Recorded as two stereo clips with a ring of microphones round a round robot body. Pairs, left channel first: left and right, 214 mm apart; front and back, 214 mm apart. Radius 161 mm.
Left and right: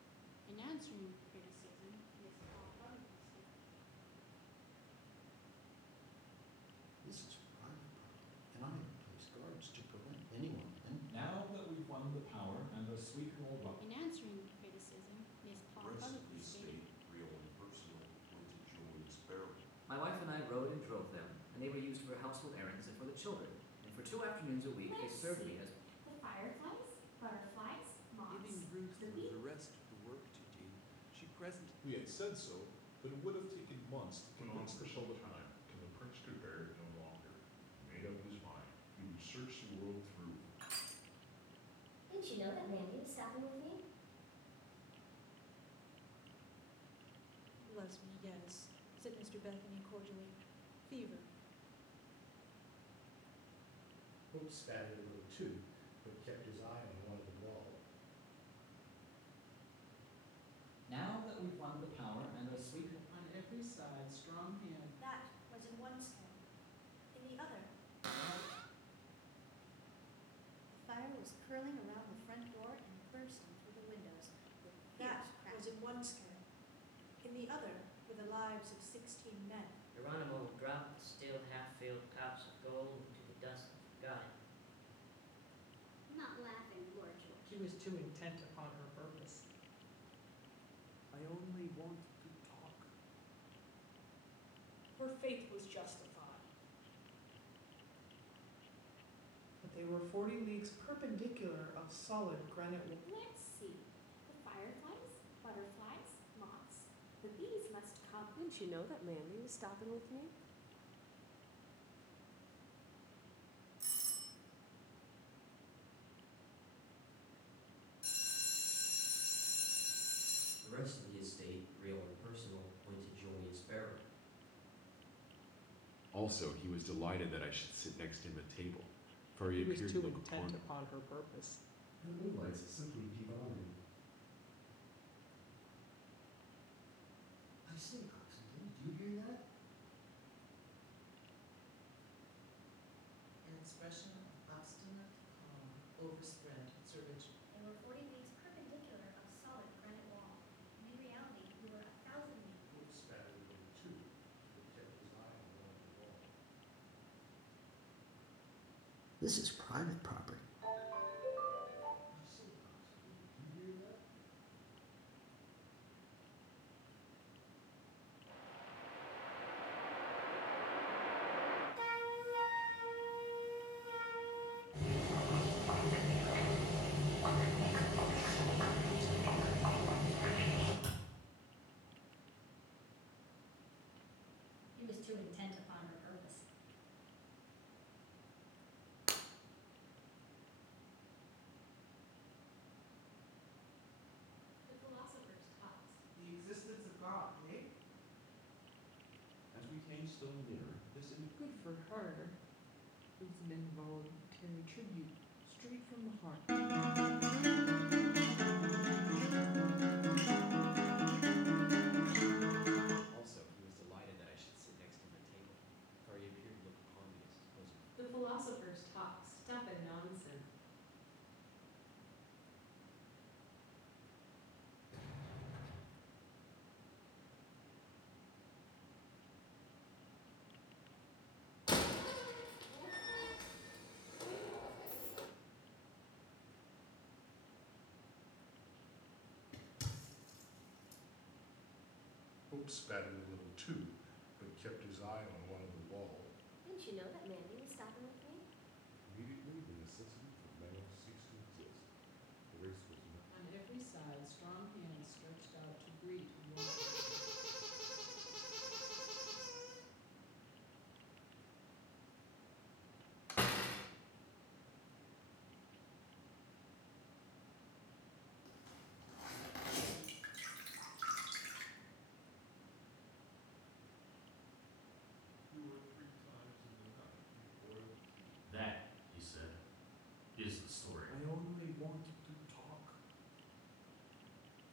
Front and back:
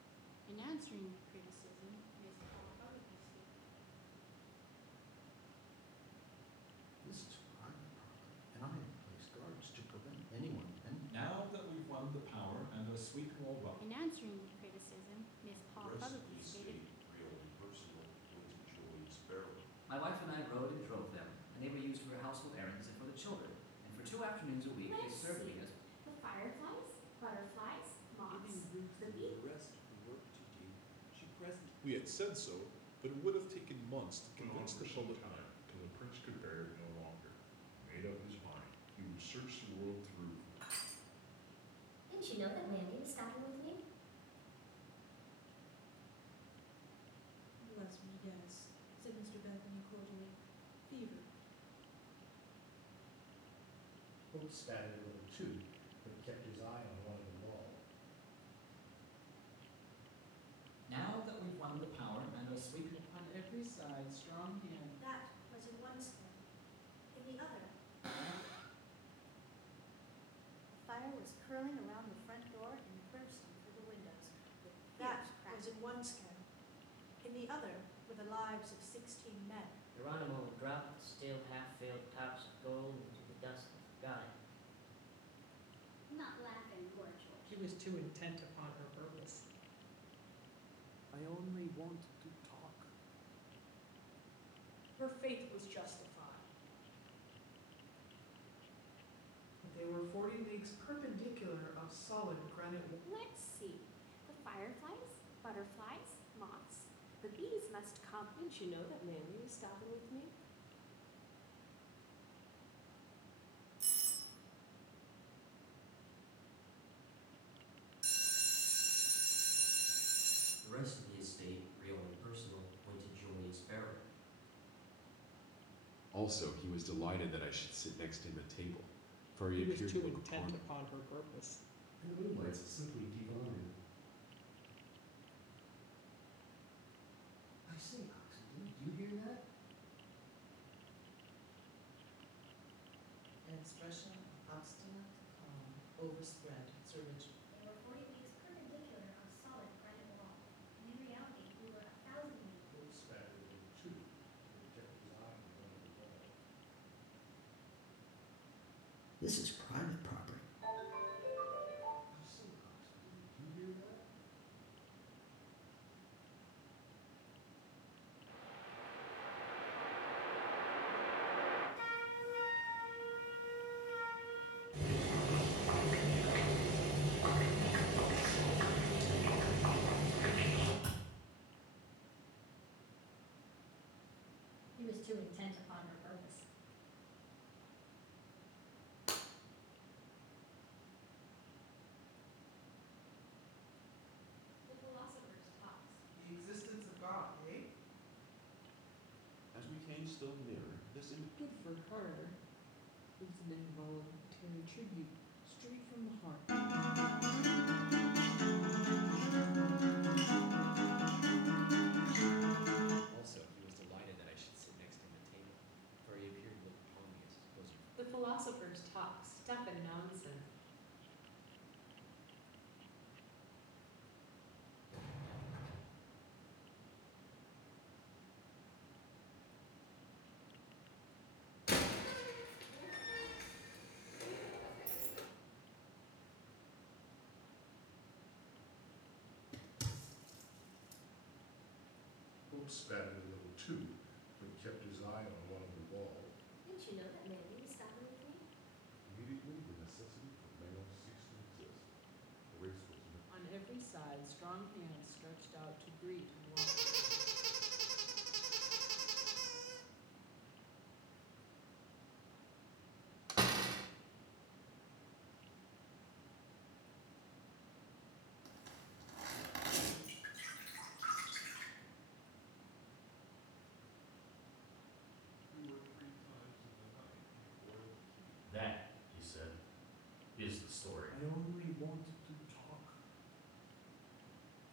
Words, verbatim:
and answering criticism is our delicacy. This is our problem, and I have placed guards to prevent anyone. And now that we've won the power and are sweeping all up. In answering criticism, Miz Paul publicly stated, real and personal, went to Julian Sparrow. My wife and I rode and drove them, and they were used for household errands and for the children. And for two afternoons a week, Let's they served see. me as the fireflies, butterflies, moths. Giving Ruth the, the rest of the work to do, she presently. We had said so, but it would have taken months to convince the public. Time, till the prince could bear it no longer. He made up his mind. He would search the world through. Didn't you know that Mandy was stopping with me? Bless me, yes, said Mister Bethany cordially. Fever. Hope spattered a little too, but kept his eye on one of them all. Now that we've won the power and are sweeping on every side, strong hand. That was in one skin. In the other. The fire was curling around the front door and bursting through the windows. With that was in one skin. In the other were the lives of sixteen men. Geronimo dropped the still half-filled tops of gold into the dust and forgot it. Not laughing, poor George. She was too intent upon her purpose. I only want to talk. Her faith was justified. But they were forty leagues perpendicular of solid granite. Let's see. The fireflies, butterflies, moths. The bees must come. Didn't you know that Mandy was stopping with me? The rest of the estate, real and personal, went to Julian Sparrow. Also, he was delighted that I should sit next to him at table, for he, he appeared was too intent upon her purpose. And the moonlight's simply divine. I say, Oxenden, did you hear that? An expression of obstinate calm overspread Sir Richard. There were forty leagues perpendicular of solid granite wall, and in reality we were a thousand leagues. Hope spattered a little too, but kept his eye on one of the wall. This is private property. I say, Oxenden, did you hear that? He was too intent upon her purpose. The philosopher's talks. The existence of God, eh? As we came still nearer, this is good for her. It was an involuntary tribute, straight from the heart. Philosophers talk stuff and nonsense. Hope spattered a little too, but kept his eye on one of the wall. Didn't you know that Mandy was stopping with me? Immediately, the necessity for man ceased to exist. The race was met. On every side, strong hands stretched out to greet and welcome. That, he said, is the story. I only wanted to talk.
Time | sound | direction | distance
0.5 | a woman speaking | 45° left | 1.0 m
2.4 | an explosion | 150° right | 3 m
7.0 | a man speaking | 75° right | 1.4 m
11.1 | a man speaking | 160° right | 2.5 m
13.8 | a woman speaking | 75° left | 0.9 m
15.8 | a man speaking | 15° right | 3.5 m
19.9 | a man speaking | 15° right | 4 m
24.8 | a woman speaking | 120° right | 3.5 m
28.3 | a woman speaking | straight ahead | 1.0 m
31.8 | a man speaking | 155° left | 1.2 m
34.4 | a man speaking | 175° left | 2 m
40.6 | crushing | 110° right | 2 m
42.1 | a woman speaking | 150° right | 2 m
47.6 | a woman speaking | straight ahead | 1.4 m
54.3 | a man speaking | 110° right | 1.8 m
60.9 | a man speaking | straight behind | 2 m
63.1 | a woman speaking | 60° right | 4 m
65.0 | a woman speaking | 10° left | 3.5 m
68.0 | a cupboard door | 95° right | 0.6 m
70.7 | a woman speaking | 105° right | 1.1 m
75.0 | a woman speaking | 90° right | 1.4 m
80.0 | a man speaking | 115° right | 1.8 m
86.1 | a woman speaking | 15° right | 4.5 m
87.5 | a woman speaking | straight behind | 1.6 m
91.1 | a man speaking | 145° left | 0.8 m
95.0 | a woman speaking | 35° left | 1.9 m
99.6 | a woman speaking | 40° right | 2.5 m
103.0 | a woman speaking | 85° left | 1.5 m
108.4 | a woman speaking | 20° right | 0.8 m
113.8 | a doorbell | 155° right | 1.4 m
118.0 | a bell | 155° left | 1.9 m
120.6 | a man speaking | 150° right | 4.5 m
126.1 | a man speaking | 25° left | 1.2 m
129.6 | a woman speaking | 35° left | 0.9 m
132.0 | a man speaking | 175° right | 3 m
137.7 | a man speaking | 75° right | 4.5 m
143.4 | a woman speaking | 125° right | 2 m
147.4 | a woman speaking | 60° right | 3.5 m
152.7 | a man speaking | 115° right | 3 m
159.2 | a man speaking | 30° right | 1.0 m
160.6 | a ringtone | 120° right | 2.5 m
162.1 | a man speaking | 165° right | 1.5 m
168.3 | a whoosh | 135° right | 3 m
171.8 | a flute | 25° right | 1.5 m
174.7 | boiling | 165° right | 4 m
180.8 | a thud | 110° right | 4.5 m
184.8 | a woman speaking | 105° right | 2.5 m
189.1 | breaking glass | 55° right | 0.9 m
194.7 | a woman speaking | 65° right | 4 m
196.2 | a woman speaking | 115° right | 3 m
199.5 | a man speaking | 135° left | 1.4 m
201.4 | a woman speaking | 20° left | 1.0 m
206.5 | a guitar | 10° right | 1.5 m
213.1 | a man speaking | straight behind | 1.5 m
218.0 | a woman speaking | 140° left | 2 m
224.9 | a sliding door | 45° left | 2.5 m
231.7 | a door slam | 25° left | 1.0 m
234.9 | keys jangling | 150° left | 1.8 m
239.5 | a crack | 70° left | 3.5 m
242.5 | a man speaking | 5° right | 3 m
246.7 | a woman speaking | 10° right | 1.7 m
249.1 | a man speaking | 95° right | 1.0 m
253.3 | a woman speaking | 105° left | 1.7 m
256.6 | a squeak | 175° right | 0.8 m
263.3 | a door slam | 155° left | 0.9 m
268.4 | a zipper | 145° left | 1.7 m
270.0 | dripping | 65° right | 2.5 m
275.5 | a man speaking | 110° right | 4 m
278.5 | a man speaking | 85° right | 5 m
281.1 | a man speaking | 25° right | 3.5 m